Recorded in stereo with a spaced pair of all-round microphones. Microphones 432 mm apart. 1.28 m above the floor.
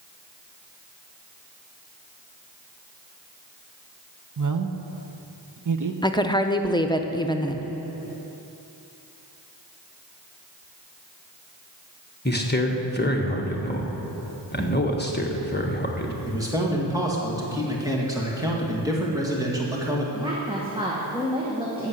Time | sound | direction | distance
4.4 | a woman speaking | 45° right (ahead or behind) | 0.6 m
6.0 | a woman speaking | 10° left (ahead or behind) | 0.6 m
12.2 | a man speaking | 25° left (ahead or behind) | 1.3 m
16.3 | a man speaking | 10° right (ahead or behind) | 1.9 m
20.1 | a woman speaking | 10° right (ahead or behind) | 1.2 m